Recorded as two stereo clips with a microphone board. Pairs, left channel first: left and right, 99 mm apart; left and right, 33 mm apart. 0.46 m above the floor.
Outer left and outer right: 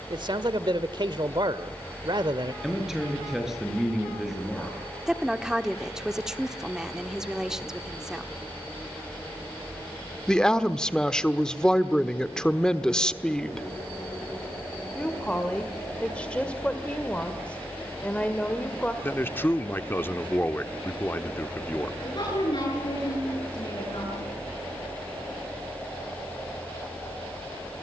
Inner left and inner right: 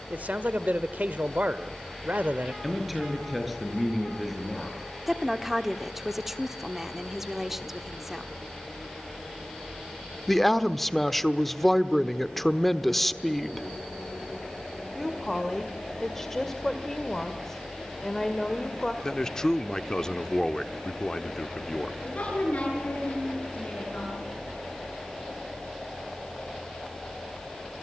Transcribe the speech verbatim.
It sounds like a bit of occasional barter, rather than... Emma turned to catch the meaning of his remark. Stepan Arkadyevich was a truthful man in his relations with himself. The Atom Smasher was vibrating at tremendous speed. You, Polly, it's just what he wants, and I know you've got... That is true, my cousin of Warwick, replied the Duke of York.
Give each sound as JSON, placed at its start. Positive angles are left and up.
{"t": 0.1, "sound": "a man speaking", "side_deg": -50, "distance_m": 1.3}
{"t": 2.6, "sound": "a man speaking", "side_deg": -5, "distance_m": 7.0}
{"t": 5.1, "sound": "a woman speaking", "side_deg": -5, "distance_m": 1.1}
{"t": 10.3, "sound": "a woman speaking", "side_deg": 10, "distance_m": 1.1}
{"t": 14.9, "sound": "a woman speaking", "side_deg": 10, "distance_m": 1.6}
{"t": 19.0, "sound": "a man speaking", "side_deg": 20, "distance_m": 0.9}
{"t": 22.0, "sound": "a woman speaking", "side_deg": 50, "distance_m": 8.5}